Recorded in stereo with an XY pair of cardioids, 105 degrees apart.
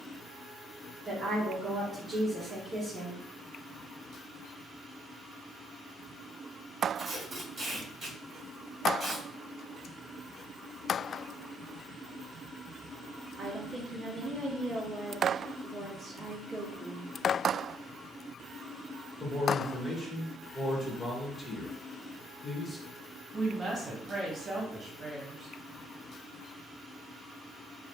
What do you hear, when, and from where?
1.1 s a woman speaking: 25° right, 1.7 m
7.0 s tape being pulled: 30° right, 1.6 m
13.4 s a woman speaking: 40° right, 1.7 m
19.2 s a man speaking: 25° left, 1.4 m
23.3 s a woman speaking: 30° right, 1.9 m